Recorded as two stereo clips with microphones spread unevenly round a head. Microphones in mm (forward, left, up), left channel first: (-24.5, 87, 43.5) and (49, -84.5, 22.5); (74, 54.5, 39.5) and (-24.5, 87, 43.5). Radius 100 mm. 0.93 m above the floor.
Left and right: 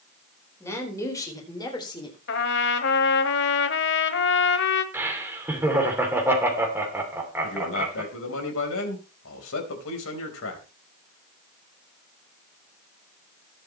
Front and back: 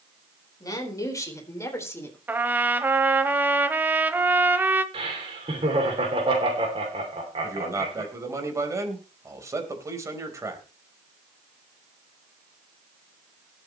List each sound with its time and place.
0.6 s a woman speaking: 35° left, 4.5 m; by 2.2 s 45° left, 4 m
2.3 s a trumpet: 95° left, 1.3 m
4.9 s laughter: 145° right, 3 m
7.4 s a man speaking: 100° left, 4 m